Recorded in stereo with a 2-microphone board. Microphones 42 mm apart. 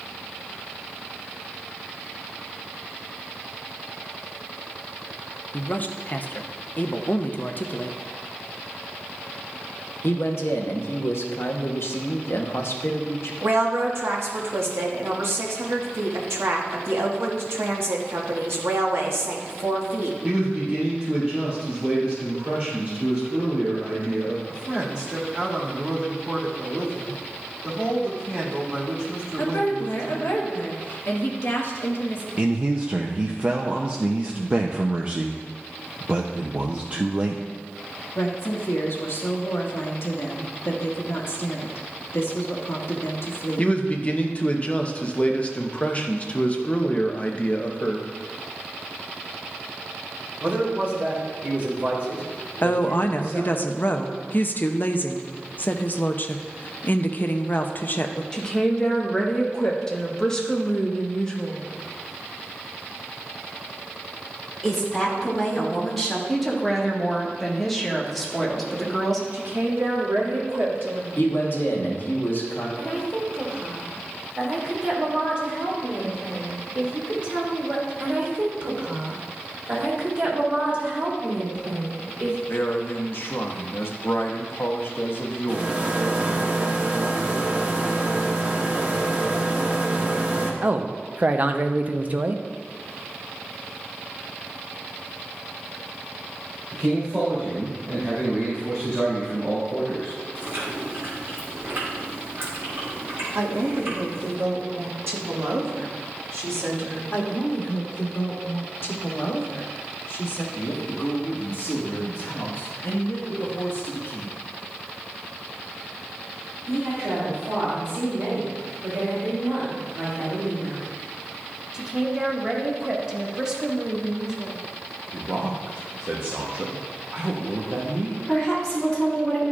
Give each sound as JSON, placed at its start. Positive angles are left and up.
{"t": 5.5, "sound": "a man speaking", "side_deg": 45, "distance_m": 0.5}
{"t": 10.0, "sound": "a man speaking", "side_deg": 65, "distance_m": 0.8}
{"t": 13.4, "sound": "a woman speaking", "side_deg": -70, "distance_m": 1.3}
{"t": 20.2, "sound": "a man speaking", "side_deg": -25, "distance_m": 2.5}
{"t": 24.5, "sound": "a man speaking", "side_deg": -25, "distance_m": 2.5}
{"t": 29.4, "sound": "a woman speaking", "side_deg": 55, "distance_m": 1.3}
{"t": 32.4, "sound": "a man speaking", "side_deg": -25, "distance_m": 0.5}
{"t": 38.1, "sound": "a woman speaking", "side_deg": 70, "distance_m": 1.3}
{"t": 43.6, "sound": "a man speaking", "side_deg": 30, "distance_m": 0.7}
{"t": 50.4, "sound": "a man speaking", "side_deg": -40, "distance_m": 2.5}
{"t": 52.6, "sound": "a woman speaking", "side_deg": 45, "distance_m": 0.5}
{"t": 58.3, "sound": "a woman speaking", "side_deg": 15, "distance_m": 1.1}
{"t": 64.6, "sound": "a woman speaking", "side_deg": 0, "distance_m": 2.5}
{"t": 66.3, "sound": "a woman speaking", "side_deg": 0, "distance_m": 1.4}
{"t": 69.3, "sound": "a woman speaking", "side_deg": -55, "distance_m": 2.0}
{"t": 71.2, "sound": "a man speaking", "side_deg": 55, "distance_m": 1.9}
{"t": 72.8, "sound": "a woman speaking", "side_deg": -25, "distance_m": 2.0}
{"t": 78.0, "sound": "a woman speaking", "side_deg": -40, "distance_m": 1.9}
{"t": 82.5, "sound": "a man speaking", "side_deg": 60, "distance_m": 0.8}
{"t": 85.5, "sound": "a rattle", "side_deg": -30, "distance_m": 0.9}
{"t": 90.6, "sound": "a man speaking", "side_deg": -40, "distance_m": 0.5}
{"t": 96.7, "sound": "a man speaking", "side_deg": -15, "distance_m": 2.5}
{"t": 100.3, "sound": "chewing", "side_deg": -55, "distance_m": 2.5}
{"t": 103.3, "sound": "a woman speaking", "side_deg": -70, "distance_m": 1.7}
{"t": 107.1, "sound": "a woman speaking", "side_deg": 65, "distance_m": 1.2}
{"t": 110.5, "sound": "a man speaking", "side_deg": 70, "distance_m": 1.3}
{"t": 116.7, "sound": "a woman speaking", "side_deg": -55, "distance_m": 3.0}
{"t": 121.7, "sound": "a woman speaking", "side_deg": -15, "distance_m": 1.2}
{"t": 125.1, "sound": "a man speaking", "side_deg": -40, "distance_m": 0.9}
{"t": 128.3, "sound": "a woman speaking", "side_deg": 10, "distance_m": 3.0}